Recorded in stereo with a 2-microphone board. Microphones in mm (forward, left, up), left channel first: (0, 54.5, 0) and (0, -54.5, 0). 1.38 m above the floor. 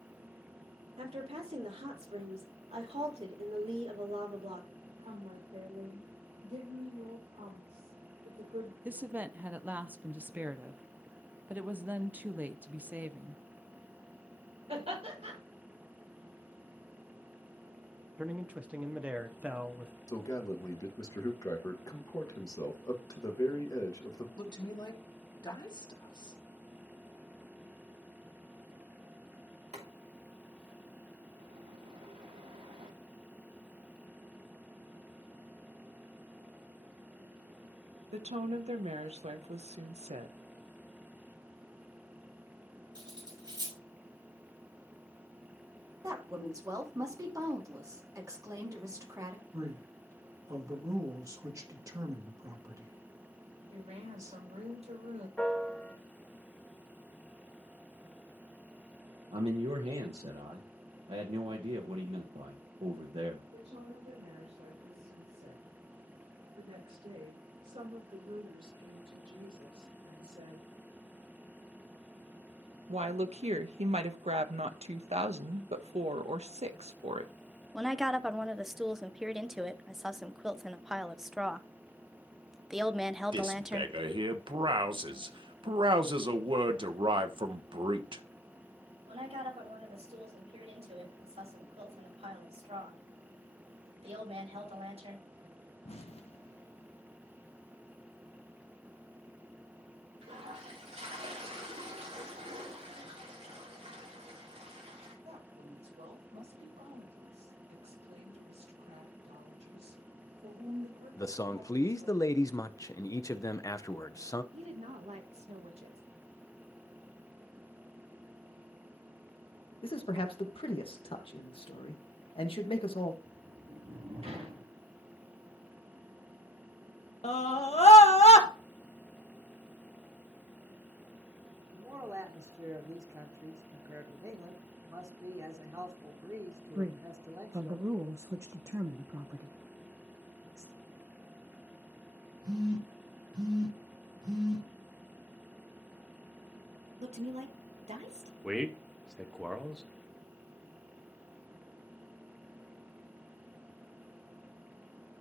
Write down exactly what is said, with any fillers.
After passing the hot springs, I halted in the lee of a lava block. Come, my fair lady, give me your promise. The good... This event had at last been despaired of, but it was then too late to be saving. Turning and twisting in midair, it fell with... So gallantly did Mister Hoopdriver comport himself up to the very edge of the... Looked to me like dice does. The tone of their marriage life was soon set. That woman's wealth must be boundless, exclaimed Aristocratic. Free of the rules which determine the property. Elaine has some room to rule. I'm in your hands, said I. I had no idea what he meant by over there. The tone of their marriage life was soon set. The next day, some of the rulers came to Jesus and said, Why, look here, he might have grabbed not two thousand, but four or six for it. When I got up on one of the stools and peered into it, I saw some quilts and a pile of straw. The old man held this the lantern. This beggar here browses. Browse is a word derived from brute. When I got up on one of the stools and peered into it, I saw some quilts and a pile of straw. The old man held the lantern. The song pleased the ladies much, and each of them afterwards sung. He did not like the snow witches. This is perhaps the prettiest touch in the story, and should make us all... Ah! The moral atmosphere of these countries, compared with England, must be as a healthful breeze to a pestilential... of the rules which determine the property. Looked to me like dice. Wait, is that Quarles?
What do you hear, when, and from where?
1.0 s a woman speaking: 70° right (ahead or behind), 3 m
5.0 s a woman speaking: 80° right, 4.5 m
8.8 s a woman speaking: 15° right (ahead or behind), 0.6 m
14.7 s laughter: 70° right (ahead or behind), 5 m
18.2 s a man speaking: 15° right (ahead or behind), 0.7 m
20.1 s a man speaking: 35° left (ahead or behind), 1.5 m
24.4 s a woman speaking: 40° left (ahead or behind), 2 m
29.7 s boiling: 75° right (ahead or behind), 3 m
38.1 s a woman speaking: 80° right, 1.0 m
43.0 s cutlery clinking: 45° right (ahead or behind), 4.5 m
46.0 s a woman speaking: 30° right (ahead or behind), 2.5 m
49.5 s a man speaking: 30° right (ahead or behind), 2 m
53.7 s a woman speaking: 80° right, 5 m
55.4 s a piano: 10° left (ahead or behind), 1.4 m
59.3 s a man speaking: 65° right (ahead or behind), 1.3 m
63.5 s a woman speaking: 75° right (ahead or behind), 6.5 m
66.6 s a woman speaking: 50° right (ahead or behind), 5.5 m
72.9 s a woman speaking: 75° right (ahead or behind), 0.9 m
77.7 s a woman speaking: 5° right (ahead or behind), 0.6 m
83.3 s a man speaking: 50° right (ahead or behind), 1.1 m
89.1 s a woman speaking: 70° right (ahead or behind), 5.5 m
95.8 s an explosion: 70° left (ahead or behind), 0.9 m
100.2 s a toilet flushing: 75° right (ahead or behind), 3 m
105.2 s a woman speaking: 85° right, 5 m
111.2 s a man speaking: 30° left (ahead or behind), 0.7 m
114.5 s a woman speaking: 75° right (ahead or behind), 1.5 m
119.8 s a man speaking: 55° left (ahead or behind), 1.2 m
123.2 s a sliding door: 70° right (ahead or behind), 3.5 m
127.2 s a scream: 90° left, 1.6 m
131.7 s a man speaking: 25° right (ahead or behind), 1.4 m
136.8 s a man speaking: 25° right (ahead or behind), 0.6 m
142.4 s a phone buzzing: 40° right (ahead or behind), 3 m
147.0 s a woman speaking: 85° right, 2.0 m
148.4 s a man speaking: 5° right (ahead or behind), 1.1 m